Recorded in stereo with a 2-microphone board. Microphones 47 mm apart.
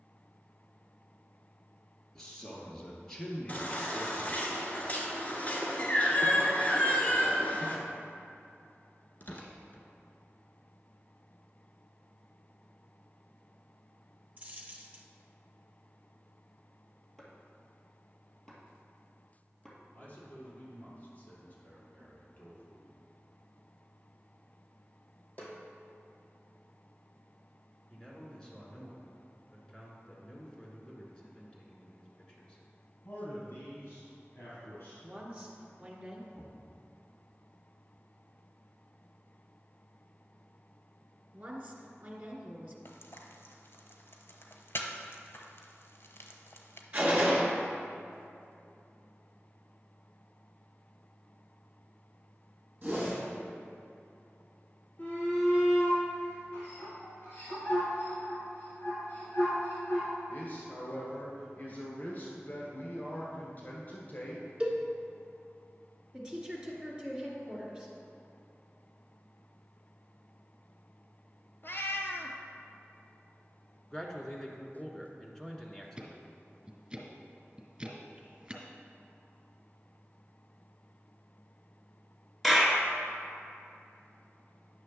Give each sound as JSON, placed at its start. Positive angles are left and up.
{"t": 2.1, "sound": "a man speaking", "side_deg": 10, "distance_m": 1.8}
{"t": 3.5, "sound": "a baby crying", "side_deg": 30, "distance_m": 1.4}
{"t": 9.2, "sound": "tearing paper", "side_deg": 40, "distance_m": 1.4}
{"t": 14.4, "sound": "a dropped coin", "side_deg": -30, "distance_m": 0.9}
{"t": 17.2, "sound": "chopping", "side_deg": 5, "distance_m": 2.0}
{"t": 19.9, "sound": "a man speaking", "side_deg": 30, "distance_m": 2.5}
{"t": 25.4, "sound": "a snare drum", "side_deg": 30, "distance_m": 1.8}
{"t": 27.9, "sound": "a man speaking", "side_deg": 10, "distance_m": 1.9}
{"t": 33.0, "sound": "a man speaking", "side_deg": 60, "distance_m": 2.5}
{"t": 35.0, "sound": "a woman speaking", "side_deg": -25, "distance_m": 1.7}
{"t": 36.3, "sound": "knocking", "side_deg": 5, "distance_m": 1.8}
{"t": 41.3, "sound": "a woman speaking", "side_deg": -40, "distance_m": 1.5}
{"t": 42.9, "sound": "frying", "side_deg": 60, "distance_m": 0.9}
{"t": 46.9, "sound": "a gunshot", "side_deg": -30, "distance_m": 1.5}
{"t": 52.8, "sound": "a whoosh", "side_deg": -35, "distance_m": 2.5}
{"t": 55.0, "sound": "a shout", "side_deg": 50, "distance_m": 2.5}
{"t": 60.3, "sound": "a man speaking", "side_deg": 40, "distance_m": 1.6}
{"t": 64.6, "sound": "a cowbell", "side_deg": -25, "distance_m": 1.4}
{"t": 66.1, "sound": "a woman speaking", "side_deg": -20, "distance_m": 2.0}
{"t": 71.6, "sound": "a cat meowing", "side_deg": 50, "distance_m": 0.8}
{"t": 73.9, "sound": "a man speaking", "side_deg": 5, "distance_m": 1.1}
{"t": 76.0, "sound": "ticking", "side_deg": -20, "distance_m": 1.7}
{"t": 82.4, "sound": "a clap", "side_deg": -5, "distance_m": 1.3}